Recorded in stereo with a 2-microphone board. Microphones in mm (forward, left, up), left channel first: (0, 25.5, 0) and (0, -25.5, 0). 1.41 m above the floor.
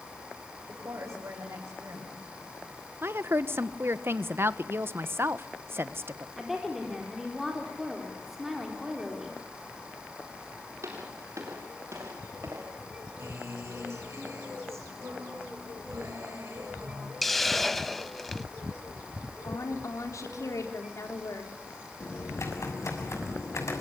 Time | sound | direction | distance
0.7 | a woman speaking | 65° right (ahead or behind) | 7.5 m
3.0 | a woman speaking | 50° right (ahead or behind) | 1.2 m
6.4 | a woman speaking | 5° right (ahead or behind) | 4.5 m
10.8 | footsteps | 65° right (ahead or behind) | 9.5 m
13.2 | a guitar | 65° right (ahead or behind) | 5.5 m
17.2 | a hiss | 5° left (ahead or behind) | 1.0 m
19.4 | a woman speaking | 85° left | 4.5 m
22.0 | typing on a keyboard | 65° left (ahead or behind) | 6.5 m